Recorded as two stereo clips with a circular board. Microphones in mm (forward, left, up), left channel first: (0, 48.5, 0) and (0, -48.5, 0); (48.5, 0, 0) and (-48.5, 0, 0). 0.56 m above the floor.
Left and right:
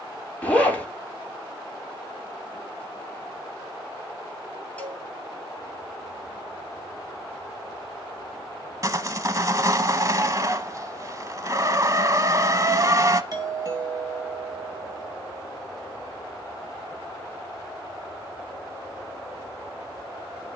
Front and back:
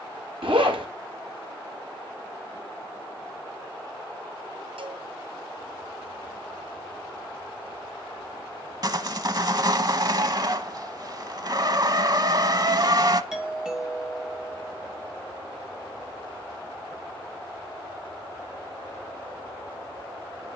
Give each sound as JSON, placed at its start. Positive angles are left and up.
{"t": 0.4, "sound": "a zipper", "azimuth_deg": 165, "distance_m": 2.5}
{"t": 4.8, "sound": "a cowbell", "azimuth_deg": 165, "distance_m": 3.0}
{"t": 8.8, "sound": "sawing", "azimuth_deg": -140, "distance_m": 0.8}
{"t": 13.3, "sound": "a doorbell", "azimuth_deg": -100, "distance_m": 1.8}